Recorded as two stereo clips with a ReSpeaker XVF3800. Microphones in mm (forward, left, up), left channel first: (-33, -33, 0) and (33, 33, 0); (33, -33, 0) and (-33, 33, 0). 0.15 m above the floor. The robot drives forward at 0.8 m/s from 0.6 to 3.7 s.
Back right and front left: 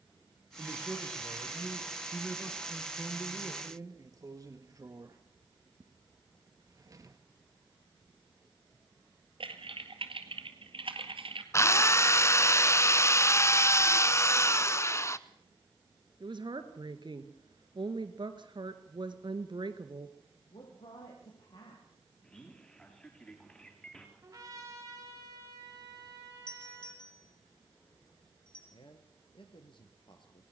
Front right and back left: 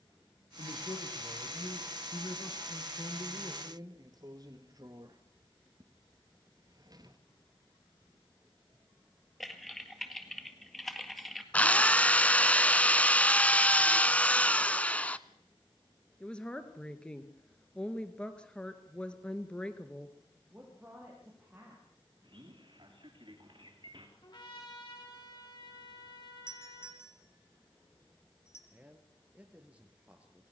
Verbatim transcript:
In the exhibit today, do you, do you ever internally open and closing a drawer? It was heartbreaking. Only Buck's heart was unbreakable. What brought it to pass? À ceux qui l'écoutaient. And if it is impossible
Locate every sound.
0.6 s a man speaking: 25° right, 3.5 m; by 3.5 s 70° right, 2.5 m
3.6 s a drawer: 95° left, 1.6 m
9.4 s typing on a keyboard: 45° left, 1.9 m
11.5 s a drill: 110° right, 0.7 m
16.2 s a woman speaking: 30° left, 2 m
20.5 s a woman speaking: 150° right, 5.5 m
22.2 s a man speaking: 145° left, 3.5 m
24.2 s a trumpet: 10° right, 9 m
26.5 s a doorbell: 105° right, 4.5 m
28.7 s a man speaking: 150° right, 3.5 m